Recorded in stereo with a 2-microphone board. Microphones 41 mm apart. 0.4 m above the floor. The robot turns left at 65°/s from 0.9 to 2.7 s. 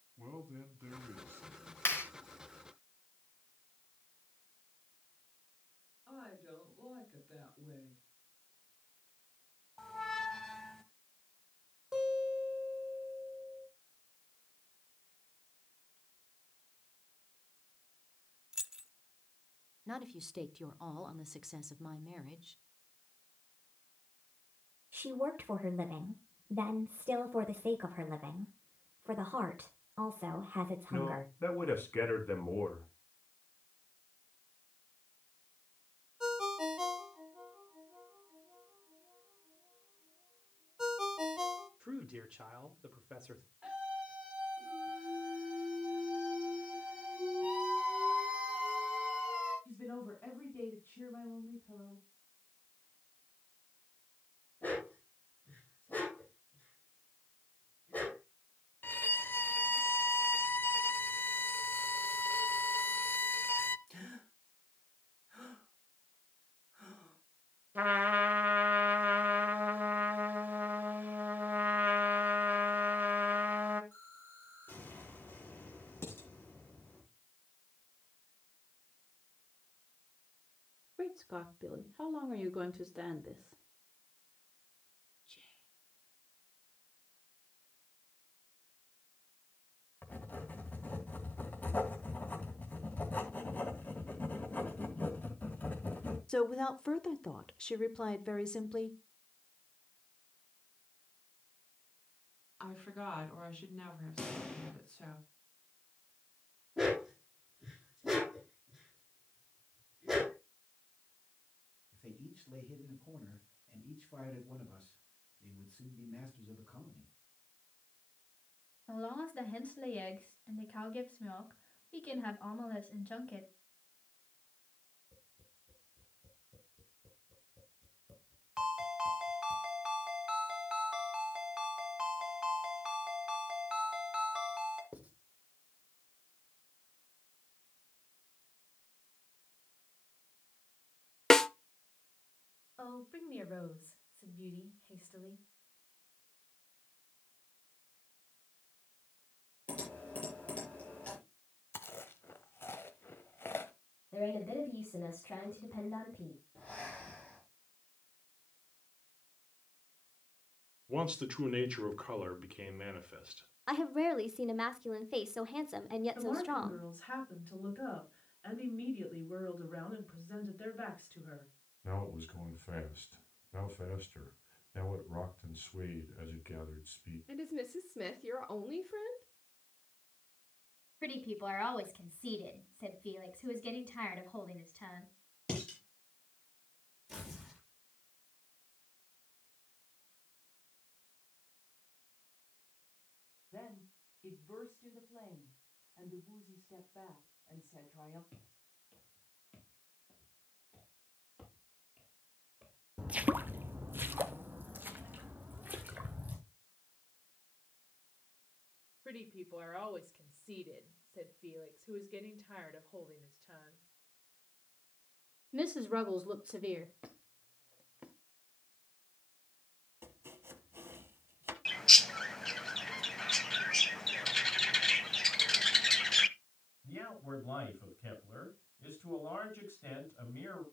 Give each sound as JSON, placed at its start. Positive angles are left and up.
{"t": 0.2, "sound": "a man speaking", "azimuth_deg": -75, "distance_m": 2.5}
{"t": 1.9, "sound": "a clap", "side_deg": 65, "distance_m": 4.5}
{"t": 6.1, "sound": "a woman speaking", "side_deg": 5, "distance_m": 7.0}
{"t": 9.8, "sound": "a squeak", "side_deg": 10, "distance_m": 1.2}
{"t": 11.9, "sound": "a guitar", "side_deg": -10, "distance_m": 5.0}
{"t": 18.5, "sound": "keys jangling", "side_deg": -15, "distance_m": 0.5}
{"t": 19.9, "sound": "a woman speaking", "side_deg": -10, "distance_m": 0.7}
{"t": 24.9, "sound": "a woman speaking", "side_deg": -45, "distance_m": 1.3}
{"t": 30.9, "sound": "a man speaking", "side_deg": 70, "distance_m": 3.0}
{"t": 36.2, "sound": "a ringtone", "side_deg": -15, "distance_m": 0.9}
{"t": 41.8, "sound": "a man speaking", "side_deg": -20, "distance_m": 1.5}
{"t": 43.6, "sound": "a scream", "side_deg": -15, "distance_m": 4.0}
{"t": 49.6, "sound": "a woman speaking", "side_deg": 50, "distance_m": 5.0}
{"t": 54.6, "sound": "a dog barking", "side_deg": 40, "distance_m": 7.0}
{"t": 58.8, "sound": "a violin", "side_deg": 55, "distance_m": 0.6}
{"t": 63.9, "sound": "a gasp", "side_deg": 15, "distance_m": 5.0}
{"t": 67.8, "sound": "a trumpet", "side_deg": -45, "distance_m": 1.4}
{"t": 73.9, "sound": "an explosion", "side_deg": 60, "distance_m": 5.0}
{"t": 76.0, "sound": "dishes clattering", "side_deg": 70, "distance_m": 4.0}
{"t": 81.0, "sound": "a woman speaking", "side_deg": -15, "distance_m": 1.1}
{"t": 85.3, "sound": "whispering", "side_deg": 20, "distance_m": 1.0}
{"t": 90.0, "sound": "writing", "side_deg": 50, "distance_m": 3.0}
{"t": 96.3, "sound": "a woman speaking", "side_deg": 20, "distance_m": 0.9}
{"t": 102.6, "sound": "a woman speaking", "side_deg": 20, "distance_m": 4.0}
{"t": 104.2, "sound": "a pop", "side_deg": 20, "distance_m": 2.5}
{"t": 106.8, "sound": "a dog barking", "side_deg": 0, "distance_m": 6.0}
{"t": 111.9, "sound": "a man speaking", "side_deg": 25, "distance_m": 6.0}
{"t": 118.9, "sound": "a woman speaking", "side_deg": 35, "distance_m": 2.5}
{"t": 125.1, "sound": "tapping", "side_deg": -10, "distance_m": 8.0}
{"t": 128.6, "sound": "a ringtone", "side_deg": -15, "distance_m": 2.5}
{"t": 134.9, "sound": "writing", "side_deg": -35, "distance_m": 1.3}
{"t": 141.3, "sound": "a snare drum", "side_deg": 15, "distance_m": 0.5}
{"t": 142.8, "sound": "a woman speaking", "side_deg": 45, "distance_m": 2.0}
{"t": 149.7, "sound": "typing on a keyboard", "side_deg": 30, "distance_m": 7.0}
{"t": 151.7, "sound": "chewing", "side_deg": 70, "distance_m": 0.9}
{"t": 154.1, "sound": "a woman speaking", "side_deg": 60, "distance_m": 3.0}
{"t": 156.6, "sound": "breathing", "side_deg": 25, "distance_m": 8.0}
{"t": 160.9, "sound": "a man speaking", "side_deg": -25, "distance_m": 1.6}
{"t": 163.7, "sound": "a woman speaking", "side_deg": -15, "distance_m": 1.0}
{"t": 166.2, "sound": "a woman speaking", "side_deg": 40, "distance_m": 6.5}
{"t": 171.8, "sound": "a man speaking", "side_deg": 55, "distance_m": 3.0}
{"t": 177.3, "sound": "a woman speaking", "side_deg": 5, "distance_m": 1.0}
{"t": 181.0, "sound": "a woman speaking", "side_deg": 35, "distance_m": 3.5}
{"t": 185.5, "sound": "dishes clattering", "side_deg": 25, "distance_m": 5.5}
{"t": 187.1, "sound": "tearing paper", "side_deg": 5, "distance_m": 7.0}
{"t": 193.5, "sound": "a woman speaking", "side_deg": 50, "distance_m": 3.0}
{"t": 198.3, "sound": "footsteps", "side_deg": 30, "distance_m": 6.5}
{"t": 203.0, "sound": "footsteps", "side_deg": -25, "distance_m": 0.6}
{"t": 209.1, "sound": "a woman speaking", "side_deg": -5, "distance_m": 1.3}
{"t": 215.5, "sound": "a woman speaking", "side_deg": -30, "distance_m": 0.9}
{"t": 217.0, "sound": "a squeak", "side_deg": -35, "distance_m": 0.9}
{"t": 220.0, "sound": "chopping", "side_deg": -75, "distance_m": 1.0}
{"t": 221.7, "sound": "a bird", "side_deg": 10, "distance_m": 0.5}
{"t": 226.8, "sound": "a man speaking", "side_deg": 70, "distance_m": 5.0}